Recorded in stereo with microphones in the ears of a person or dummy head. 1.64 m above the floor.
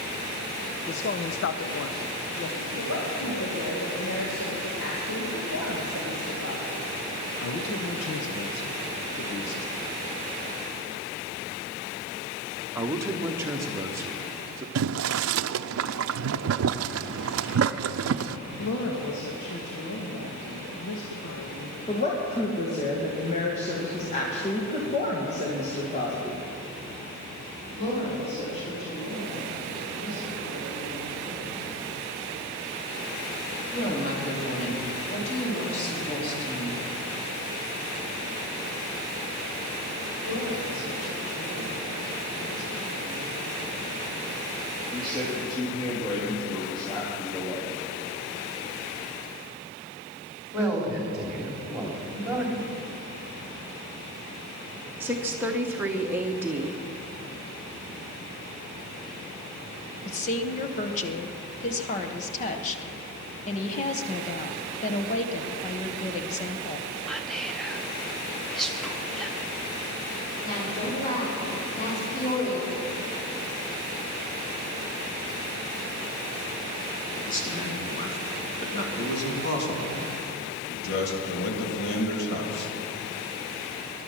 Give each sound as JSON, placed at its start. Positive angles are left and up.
{"t": 0.9, "sound": "a man speaking", "side_deg": 35, "distance_m": 0.6}
{"t": 2.8, "sound": "a woman speaking", "side_deg": 75, "distance_m": 2.5}
{"t": 7.4, "sound": "a man speaking", "side_deg": 70, "distance_m": 1.2}
{"t": 12.8, "sound": "a man speaking", "side_deg": -15, "distance_m": 0.9}
{"t": 14.8, "sound": "boiling", "side_deg": -80, "distance_m": 0.5}
{"t": 18.6, "sound": "a woman speaking", "side_deg": 80, "distance_m": 1.9}
{"t": 21.9, "sound": "a woman speaking", "side_deg": 45, "distance_m": 2.0}
{"t": 27.7, "sound": "a woman speaking", "side_deg": 30, "distance_m": 5.0}
{"t": 33.7, "sound": "a woman speaking", "side_deg": 35, "distance_m": 4.0}
{"t": 40.2, "sound": "a woman speaking", "side_deg": 80, "distance_m": 6.0}
{"t": 44.9, "sound": "a man speaking", "side_deg": 30, "distance_m": 3.0}
{"t": 50.5, "sound": "a man speaking", "side_deg": -5, "distance_m": 3.5}
{"t": 55.0, "sound": "a woman speaking", "side_deg": -10, "distance_m": 1.0}
{"t": 60.0, "sound": "a woman speaking", "side_deg": 45, "distance_m": 1.3}
{"t": 67.0, "sound": "whispering", "side_deg": 5, "distance_m": 1.0}
{"t": 70.4, "sound": "a woman speaking", "side_deg": 35, "distance_m": 5.0}
{"t": 77.3, "sound": "a man speaking", "side_deg": 40, "distance_m": 1.7}
{"t": 79.0, "sound": "a man speaking", "side_deg": 65, "distance_m": 3.0}